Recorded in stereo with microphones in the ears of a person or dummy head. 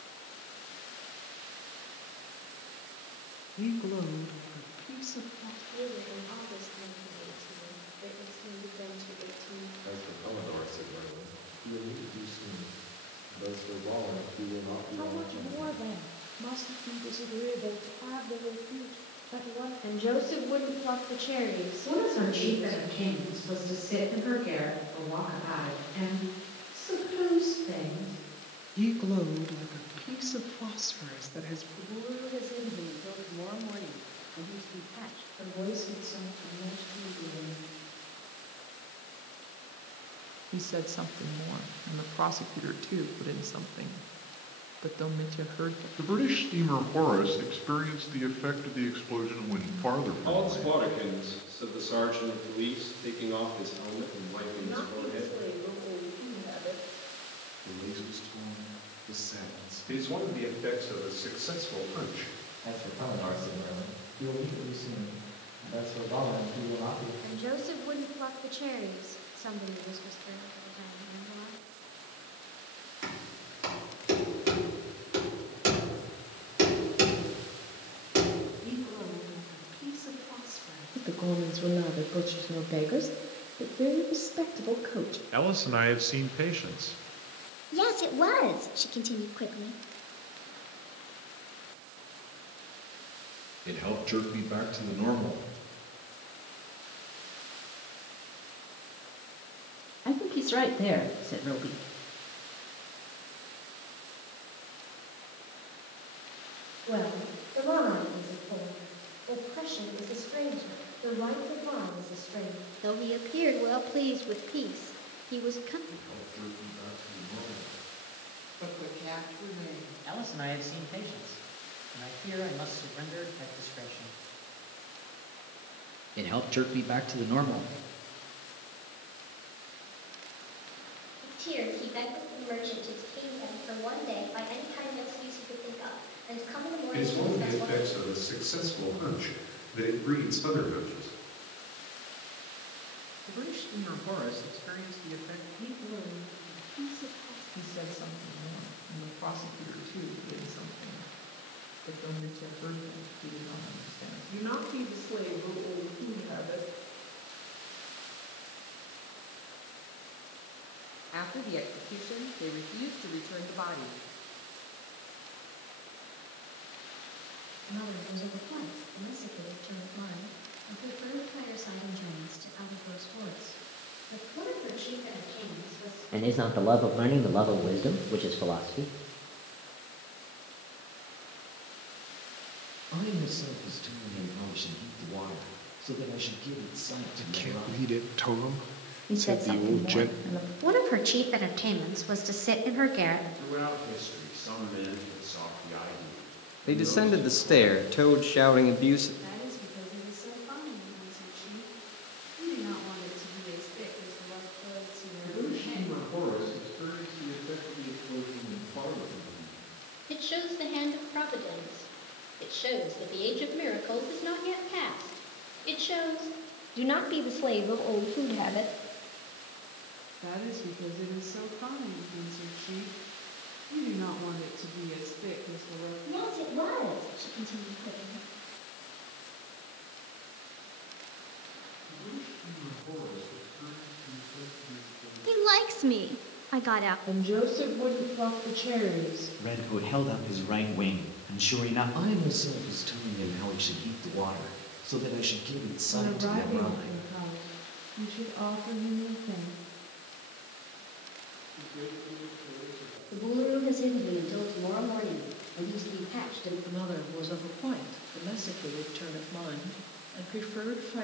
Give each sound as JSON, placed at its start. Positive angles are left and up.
{"t": 3.6, "sound": "a woman speaking", "side_deg": 40, "distance_m": 0.6}
{"t": 5.7, "sound": "a woman speaking", "side_deg": -65, "distance_m": 3.5}
{"t": 9.8, "sound": "a man speaking", "side_deg": -90, "distance_m": 4.5}
{"t": 15.0, "sound": "a woman speaking", "side_deg": -15, "distance_m": 1.0}
{"t": 19.8, "sound": "a woman speaking", "side_deg": 35, "distance_m": 1.5}
{"t": 21.8, "sound": "a woman speaking", "side_deg": -5, "distance_m": 5.5}
{"t": 28.8, "sound": "a woman speaking", "side_deg": 5, "distance_m": 1.3}
{"t": 31.8, "sound": "a woman speaking", "side_deg": -10, "distance_m": 1.2}
{"t": 35.4, "sound": "a woman speaking", "side_deg": 10, "distance_m": 4.5}
{"t": 40.5, "sound": "a woman speaking", "side_deg": -75, "distance_m": 0.6}
{"t": 46.0, "sound": "a man speaking", "side_deg": -5, "distance_m": 0.9}
{"t": 50.2, "sound": "a man speaking", "side_deg": -65, "distance_m": 4.0}
{"t": 54.5, "sound": "a woman speaking", "side_deg": -85, "distance_m": 5.0}
{"t": 57.6, "sound": "a man speaking", "side_deg": -80, "distance_m": 1.7}
{"t": 59.9, "sound": "a man speaking", "side_deg": -10, "distance_m": 2.5}
{"t": 62.6, "sound": "a man speaking", "side_deg": -30, "distance_m": 3.0}
{"t": 67.2, "sound": "a woman speaking", "side_deg": -75, "distance_m": 1.0}
{"t": 73.0, "sound": "knocking", "side_deg": -70, "distance_m": 3.5}
{"t": 78.6, "sound": "a woman speaking", "side_deg": -15, "distance_m": 4.0}
{"t": 81.0, "sound": "a woman speaking", "side_deg": -15, "distance_m": 0.8}
{"t": 85.3, "sound": "a man speaking", "side_deg": -65, "distance_m": 0.6}
{"t": 87.7, "sound": "a woman speaking", "side_deg": 55, "distance_m": 0.6}
{"t": 93.7, "sound": "a man speaking", "side_deg": -55, "distance_m": 1.7}
{"t": 100.0, "sound": "a woman speaking", "side_deg": 15, "distance_m": 0.9}
{"t": 106.9, "sound": "a woman speaking", "side_deg": -85, "distance_m": 5.5}
{"t": 112.8, "sound": "a woman speaking", "side_deg": -65, "distance_m": 0.8}
{"t": 115.9, "sound": "a man speaking", "side_deg": 0, "distance_m": 2.5}
{"t": 118.6, "sound": "a woman speaking", "side_deg": -30, "distance_m": 4.0}
{"t": 120.0, "sound": "a man speaking", "side_deg": -15, "distance_m": 2.5}
{"t": 126.2, "sound": "a man speaking", "side_deg": -50, "distance_m": 0.7}
{"t": 131.2, "sound": "a woman speaking", "side_deg": -10, "distance_m": 4.5}
{"t": 136.9, "sound": "a man speaking", "side_deg": 70, "distance_m": 3.5}
{"t": 143.3, "sound": "a man speaking", "side_deg": -65, "distance_m": 1.4}
{"t": 145.6, "sound": "a woman speaking", "side_deg": -10, "distance_m": 3.5}
{"t": 147.6, "sound": "a woman speaking", "side_deg": 50, "distance_m": 1.7}
{"t": 154.3, "sound": "a woman speaking", "side_deg": -85, "distance_m": 2.5}
{"t": 161.1, "sound": "a woman speaking", "side_deg": 70, "distance_m": 0.8}
{"t": 167.7, "sound": "a woman speaking", "side_deg": -85, "distance_m": 3.5}
{"t": 174.3, "sound": "a woman speaking", "side_deg": 30, "distance_m": 5.5}
{"t": 176.1, "sound": "a man speaking", "side_deg": -10, "distance_m": 0.6}
{"t": 182.9, "sound": "a man speaking", "side_deg": -75, "distance_m": 2.5}
{"t": 187.2, "sound": "a man speaking", "side_deg": -55, "distance_m": 0.7}
{"t": 189.1, "sound": "a woman speaking", "side_deg": 0, "distance_m": 1.1}
{"t": 190.6, "sound": "a woman speaking", "side_deg": -55, "distance_m": 0.8}
{"t": 193.4, "sound": "a man speaking", "side_deg": -75, "distance_m": 1.8}
{"t": 196.7, "sound": "a man speaking", "side_deg": 70, "distance_m": 0.5}
{"t": 199.2, "sound": "a woman speaking", "side_deg": -10, "distance_m": 4.0}
{"t": 205.2, "sound": "a man speaking", "side_deg": 25, "distance_m": 2.5}
{"t": 210.1, "sound": "a woman speaking", "side_deg": 40, "distance_m": 1.7}
{"t": 216.8, "sound": "a woman speaking", "side_deg": 35, "distance_m": 1.1}
{"t": 220.2, "sound": "a woman speaking", "side_deg": -65, "distance_m": 0.8}
{"t": 226.1, "sound": "a woman speaking", "side_deg": -80, "distance_m": 3.5}
{"t": 231.9, "sound": "a man speaking", "side_deg": 55, "distance_m": 5.5}
{"t": 235.3, "sound": "a woman speaking", "side_deg": -75, "distance_m": 0.5}
{"t": 237.1, "sound": "a woman speaking", "side_deg": -20, "distance_m": 1.5}
{"t": 239.4, "sound": "a man speaking", "side_deg": 35, "distance_m": 1.0}
{"t": 241.9, "sound": "a man speaking", "side_deg": -80, "distance_m": 1.4}
{"t": 245.9, "sound": "a woman speaking", "side_deg": -60, "distance_m": 1.1}
{"t": 251.6, "sound": "a man speaking", "side_deg": -55, "distance_m": 3.5}
{"t": 253.1, "sound": "a woman speaking", "side_deg": 40, "distance_m": 1.8}
{"t": 256.7, "sound": "a woman speaking", "side_deg": -5, "distance_m": 2.0}